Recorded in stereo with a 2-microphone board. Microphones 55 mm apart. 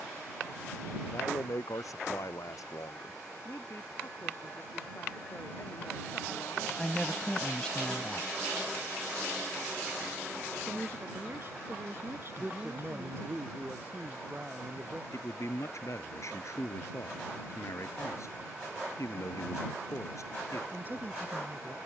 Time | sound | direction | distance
1.1 | a man speaking | 80° left | ?
3.5 | a woman speaking | 55° left (ahead or behind) | ?
6.8 | a woman speaking | 15° left (ahead or behind) | ?
10.7 | a woman speaking | 50° right (ahead or behind) | ?
12.4 | a man speaking | 30° right (ahead or behind) | ?
15.1 | a man speaking | 65° left (ahead or behind) | ?
20.7 | a man speaking | 30° right (ahead or behind) | ?